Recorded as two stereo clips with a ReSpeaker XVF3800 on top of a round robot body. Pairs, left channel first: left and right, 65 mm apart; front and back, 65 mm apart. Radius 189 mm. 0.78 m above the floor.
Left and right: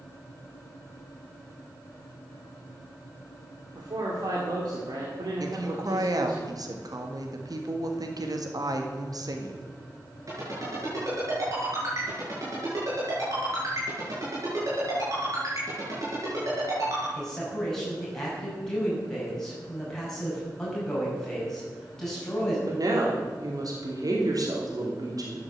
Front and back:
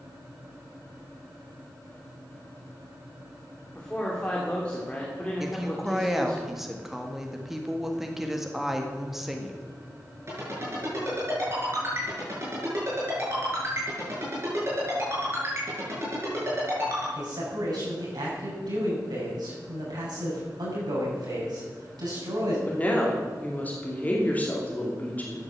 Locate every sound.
3.8 s a man speaking: 75° right, 2.5 m
5.4 s a woman speaking: 95° right, 1.9 m
10.3 s a ringtone: 135° right, 7 m
17.1 s a man speaking: 170° left, 6.5 m
22.7 s a woman speaking: 65° right, 3 m